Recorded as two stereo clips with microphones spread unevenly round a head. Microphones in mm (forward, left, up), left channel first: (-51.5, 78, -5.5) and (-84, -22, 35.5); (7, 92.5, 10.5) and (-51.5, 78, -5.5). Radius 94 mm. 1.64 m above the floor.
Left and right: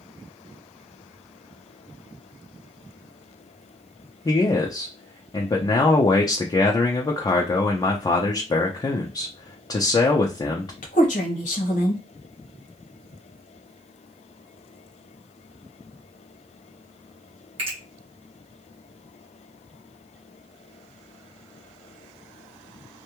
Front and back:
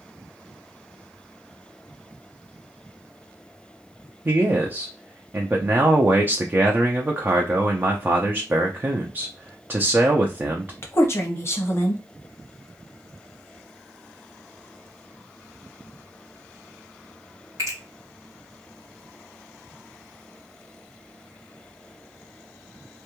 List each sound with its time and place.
4.2 s a man speaking: 135° left, 0.6 m
10.8 s a woman speaking: 25° left, 0.8 m
17.6 s a finger snap: 100° right, 1.4 m